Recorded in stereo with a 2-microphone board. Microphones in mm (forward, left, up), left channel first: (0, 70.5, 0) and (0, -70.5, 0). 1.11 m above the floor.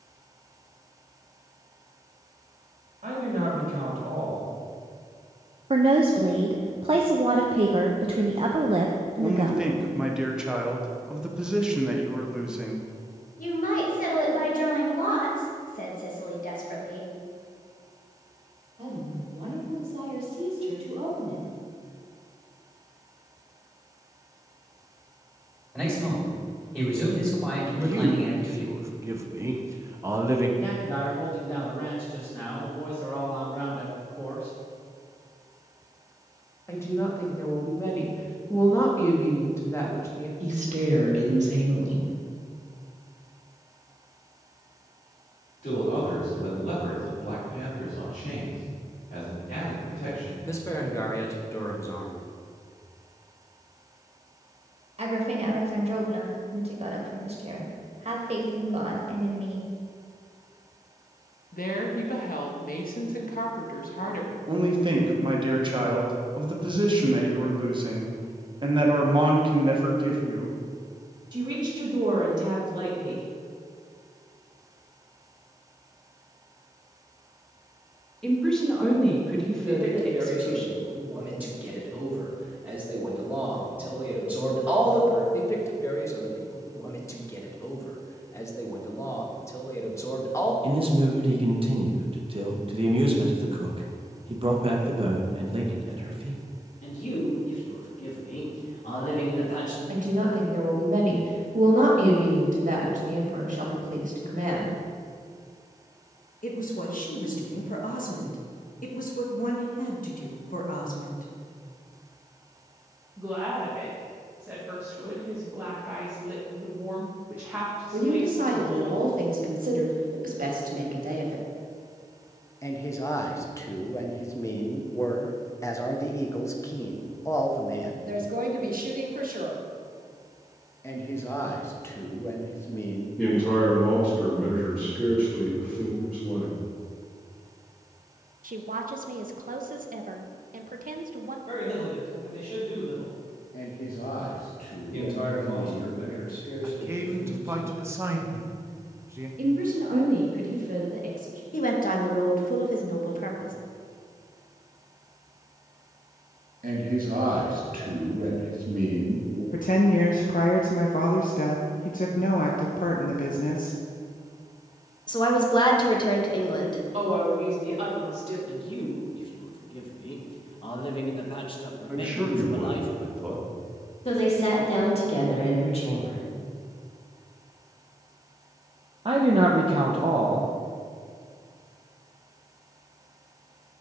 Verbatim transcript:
I may not become tall. For nosebleed, place a wad of paper between the upper lip and the Only gum. think, my dear child, of the position that you are losing. You might settle it by drawing lots, said Cicely desperately. But a more wonderful desire seized her to open it. Next moment, he resumed his quiet, reclining you, attitude. If you will forgive me, are living... Captain and I are bolting down the ranch just now. The boys are all on roundup, of course. I do not think there will be many who will not be obedient to that which they have... He stared insanely. Still others led leopards and black panthers on chains as an added protection. Miss Berengaria took the door of his arm. Agrafena Alexandrovna, Minty got up from his chair. Have faith in God and in me. There he beheld masons and carpenters hard at work. Only think, my dear child, of the position that you are losing, and that Armand can never give you. She reached her door and tapped lightly. In Britain only could he forbid execution. Who wanted to get it over as they went along until they had absorbed all the burden. They picked various other people who wanted to get it over as they went along until they had absorbed all. In this mood he continued till, to the amusement of the cook, he brought back the bone and laid it at her feet. And you, if you will forgive me, are living in the thatched... I do not think there will be many who will not be obedient to that which the Emperor shall be pleased to command. It was what she was doing for Osmond. It was what one had to do for Osmond. Glad of it, said Erstwood, his black eyes lit with the warmth which half dissuaded. For you decided that all things considered, it was best to make a day of it. And his eyes, too, and his meaning were, as are the eagle's, keen. All the man. There's going to be shooting for sure. And his eyes, too, and his meaning. The entire monster measured scarcely a finger's length. She watches me as close as ever and pretends to want... Very little of it, but they should do little. And his eyes, too. The entire monster measured scarcely... I came to fight beside me. She... In Britain only could he further execute. He went down the road full of his noble purpose. And his eyes, too, and his meaning... For ten years prior to my father's death, he took no active part in the business. So I was glad to return to England. Oh, Eloise, the utmost dill... And you, if you will forgive me, are living in the patched up remains sure of a would, life... Grandpa. So they sat down together in her chamber. I do not recount all.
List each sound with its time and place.
3.0 s a man speaking: 65° right (ahead or behind), 1.8 m
5.7 s a woman speaking: 40° right (ahead or behind), 0.5 m
9.2 s a man speaking: 5° right (ahead or behind), 0.7 m
13.4 s a woman speaking: 70° left (ahead or behind), 1.6 m
18.8 s a woman speaking: 45° right (ahead or behind), 2.5 m
25.7 s a man speaking: centre (ahead or behind), 2.5 m
27.7 s a man speaking: 20° right (ahead or behind), 0.6 m
30.6 s a man speaking: 15° left (ahead or behind), 1.5 m
36.7 s a woman speaking: 20° left (ahead or behind), 1.3 m
40.4 s a woman speaking: 60° right (ahead or behind), 1.5 m
45.6 s a man speaking: 75° left (ahead or behind), 3 m
50.5 s a man speaking: 20° left (ahead or behind), 1.0 m
55.0 s a woman speaking: 45° right (ahead or behind), 1.4 m
61.5 s a woman speaking: 85° left, 1.0 m
64.5 s a man speaking: 35° right (ahead or behind), 1.1 m
71.3 s a woman speaking: 30° right (ahead or behind), 1.6 m
78.2 s a woman speaking: 5° left (ahead or behind), 1.5 m
79.7 s a man speaking: 10° right (ahead or behind), 1.5 m
85.3 s a man speaking: 20° left (ahead or behind), 1.0 m
90.6 s a man speaking: 40° right (ahead or behind), 1.1 m
96.8 s a man speaking: 60° left (ahead or behind), 1.9 m
99.9 s a woman speaking: 60° right (ahead or behind), 1.3 m
106.4 s a woman speaking: 70° left (ahead or behind), 1.3 m
113.2 s a woman speaking: 15° right (ahead or behind), 1.2 m
117.9 s a woman speaking: 80° right, 1.3 m
122.6 s a man speaking: 20° left (ahead or behind), 0.7 m
128.1 s a woman speaking: 85° right, 1.1 m
130.8 s a man speaking: 15° left (ahead or behind), 1.0 m
133.2 s a man speaking: centre (ahead or behind), 1.7 m
138.4 s a woman speaking: 75° right (ahead or behind), 0.6 m
141.5 s a man speaking: 65° left (ahead or behind), 2.5 m
143.5 s a man speaking: 75° left (ahead or behind), 0.9 m
144.9 s a man speaking: 80° left, 2.0 m
146.6 s a man speaking: 20° right (ahead or behind), 0.8 m
149.4 s a woman speaking: 75° right (ahead or behind), 1.2 m
151.5 s a woman speaking: 70° left (ahead or behind), 0.9 m
156.6 s a man speaking: 75° right (ahead or behind), 1.4 m
159.5 s a woman speaking: 70° left (ahead or behind), 0.6 m
165.1 s a woman speaking: 30° left (ahead or behind), 0.9 m
166.9 s a woman speaking: 50° right (ahead or behind), 2.5 m
168.5 s a man speaking: 40° left (ahead or behind), 0.9 m
171.9 s a man speaking: 5° right (ahead or behind), 1.3 m
174.1 s a woman speaking: 45° left (ahead or behind), 1.8 m
179.1 s a man speaking: 40° right (ahead or behind), 0.6 m